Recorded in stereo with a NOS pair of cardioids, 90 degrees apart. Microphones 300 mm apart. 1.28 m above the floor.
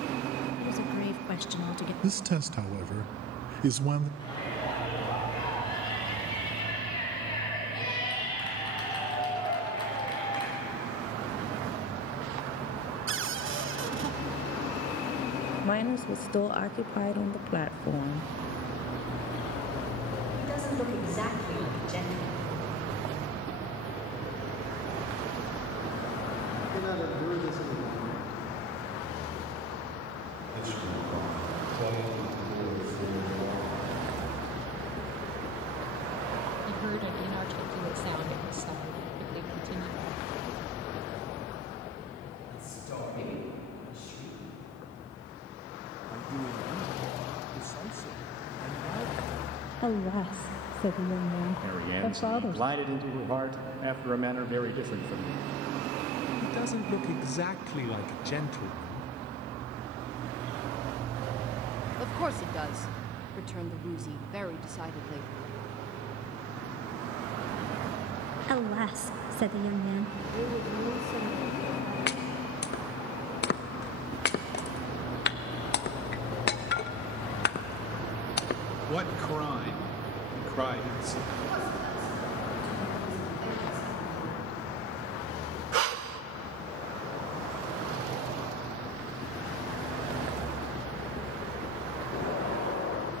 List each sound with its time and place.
0.6 s a woman speaking: 70° left, 1.0 m
2.0 s a man speaking: 30° right, 0.5 m
4.2 s a shout: 15° left, 9.5 m
9.4 s a flute: 40° left, 4.5 m
13.1 s a cupboard door: 40° right, 1.1 m
15.6 s a woman speaking: 30° left, 0.6 m
20.4 s a man speaking: 5° left, 6 m
26.5 s a man speaking: 10° left, 3 m
30.5 s a man speaking: 30° right, 6 m
36.7 s a woman speaking: 15° right, 1.4 m
42.5 s a man speaking: 65° left, 6 m
46.1 s a man speaking: 10° left, 1.2 m
49.8 s a woman speaking: 15° left, 0.6 m
51.6 s a man speaking: 15° right, 1.6 m
56.4 s a man speaking: 35° left, 0.7 m
62.0 s a woman speaking: straight ahead, 0.8 m
68.5 s a woman speaking: 45° right, 1.0 m
70.3 s a woman speaking: 20° right, 2.5 m
72.1 s chopping: 35° left, 0.8 m
78.9 s a man speaking: straight ahead, 2 m
81.3 s a woman speaking: 55° right, 9 m
85.7 s breathing: 50° right, 0.6 m
92.1 s an explosion: 40° left, 0.7 m